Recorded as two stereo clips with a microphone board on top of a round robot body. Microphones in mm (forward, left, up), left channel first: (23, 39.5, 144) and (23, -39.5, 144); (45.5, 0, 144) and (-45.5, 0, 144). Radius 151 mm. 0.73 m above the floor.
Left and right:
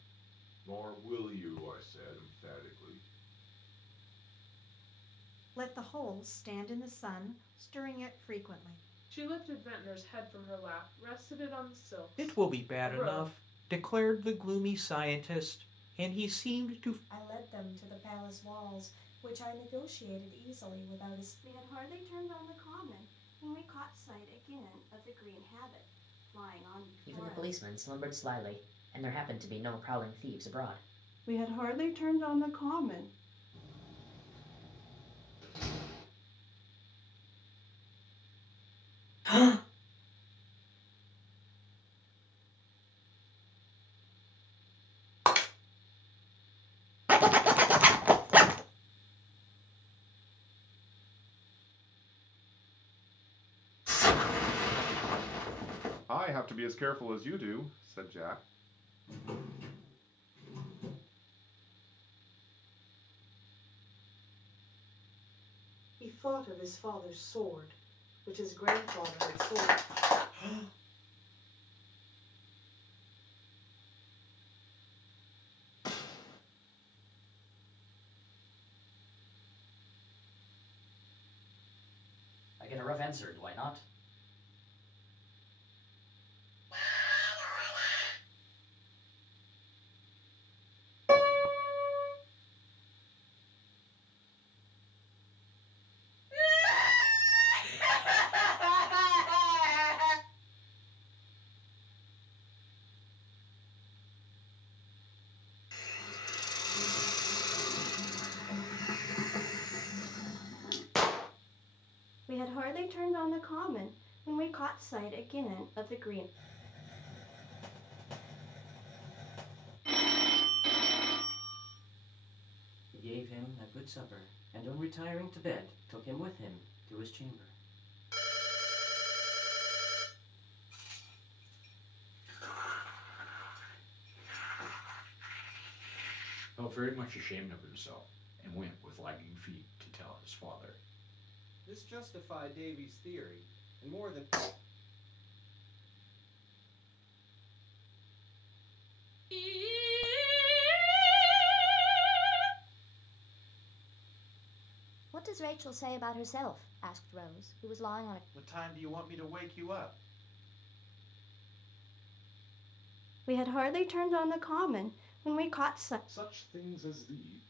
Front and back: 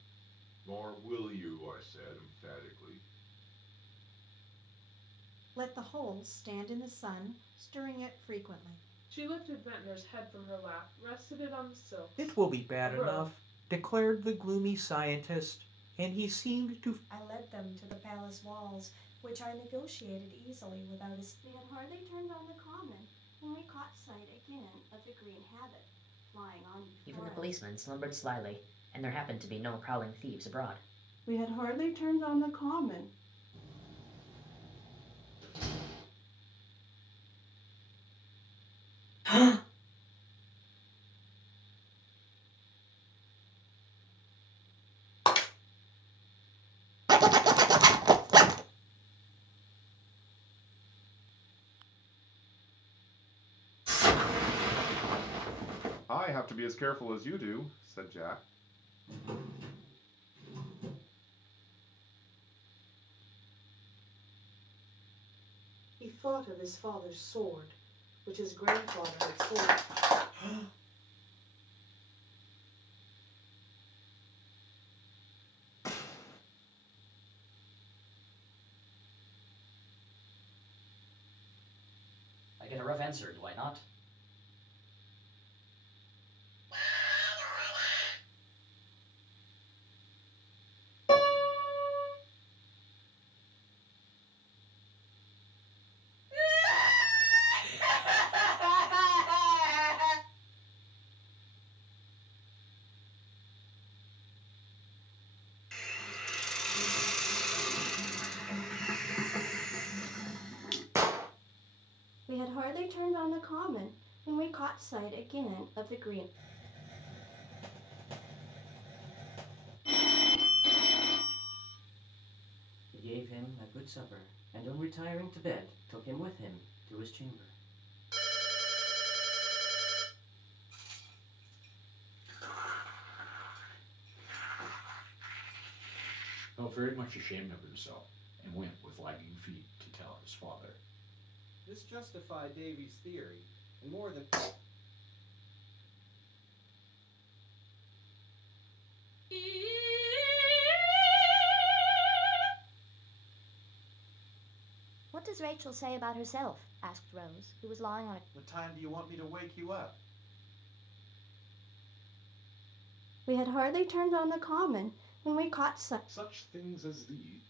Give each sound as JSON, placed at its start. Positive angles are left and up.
{"t": 0.7, "sound": "a man speaking", "azimuth_deg": 95, "distance_m": 1.5}
{"t": 5.6, "sound": "a woman speaking", "azimuth_deg": 165, "distance_m": 0.9}
{"t": 9.1, "sound": "a woman speaking", "azimuth_deg": 180, "distance_m": 1.6}
{"t": 12.2, "sound": "a man speaking", "azimuth_deg": -165, "distance_m": 0.8}
{"t": 17.1, "sound": "a woman speaking", "azimuth_deg": 85, "distance_m": 1.6}
{"t": 21.4, "sound": "a woman speaking", "azimuth_deg": -145, "distance_m": 2.0}
{"t": 27.1, "sound": "a man speaking", "azimuth_deg": -105, "distance_m": 1.0}
{"t": 31.3, "sound": "a woman speaking", "azimuth_deg": 20, "distance_m": 1.1}
{"t": 33.5, "sound": "a door slam", "azimuth_deg": 170, "distance_m": 2.0}
{"t": 39.2, "sound": "a gasp", "azimuth_deg": 50, "distance_m": 1.2}
{"t": 45.3, "sound": "breaking glass", "azimuth_deg": -25, "distance_m": 1.0}
{"t": 47.1, "sound": "a zipper", "azimuth_deg": -155, "distance_m": 0.5}
{"t": 53.9, "sound": "an explosion", "azimuth_deg": 165, "distance_m": 1.9}
{"t": 56.1, "sound": "a man speaking", "azimuth_deg": -30, "distance_m": 0.8}
{"t": 59.1, "sound": "a drawer", "azimuth_deg": 155, "distance_m": 2.5}
{"t": 66.0, "sound": "a woman speaking", "azimuth_deg": 160, "distance_m": 2.0}
{"t": 68.7, "sound": "a clap", "azimuth_deg": 145, "distance_m": 1.8}
{"t": 70.3, "sound": "a gasp", "azimuth_deg": -175, "distance_m": 1.3}
{"t": 75.8, "sound": "a gunshot", "azimuth_deg": 55, "distance_m": 0.6}
{"t": 82.6, "sound": "a man speaking", "azimuth_deg": 160, "distance_m": 2.5}
{"t": 86.7, "sound": "a shout", "azimuth_deg": 160, "distance_m": 1.8}
{"t": 91.1, "sound": "a piano", "azimuth_deg": -30, "distance_m": 0.8}
{"t": 96.3, "sound": "crying", "azimuth_deg": 160, "distance_m": 2.5}
{"t": 105.7, "sound": "a hiss", "azimuth_deg": 85, "distance_m": 0.7}
{"t": 111.0, "sound": "an explosion", "azimuth_deg": 175, "distance_m": 1.0}
{"t": 112.3, "sound": "a woman speaking", "azimuth_deg": 160, "distance_m": 1.3}
{"t": 116.3, "sound": "a hiss", "azimuth_deg": 175, "distance_m": 1.4}
{"t": 119.8, "sound": "a phone ringing", "azimuth_deg": 5, "distance_m": 1.0}
{"t": 122.9, "sound": "a man speaking", "azimuth_deg": 175, "distance_m": 1.9}
{"t": 128.1, "sound": "a ringtone", "azimuth_deg": 140, "distance_m": 1.5}
{"t": 130.7, "sound": "a crack", "azimuth_deg": -160, "distance_m": 1.7}
{"t": 136.6, "sound": "a man speaking", "azimuth_deg": -170, "distance_m": 1.9}
{"t": 141.7, "sound": "a man speaking", "azimuth_deg": -175, "distance_m": 1.7}
{"t": 144.3, "sound": "writing", "azimuth_deg": -145, "distance_m": 1.6}
{"t": 149.3, "sound": "singing", "azimuth_deg": 0, "distance_m": 1.3}
{"t": 155.1, "sound": "a woman speaking", "azimuth_deg": 125, "distance_m": 0.5}
{"t": 158.3, "sound": "a man speaking", "azimuth_deg": -165, "distance_m": 1.3}
{"t": 163.3, "sound": "a woman speaking", "azimuth_deg": -170, "distance_m": 0.6}
{"t": 166.1, "sound": "a man speaking", "azimuth_deg": 80, "distance_m": 1.3}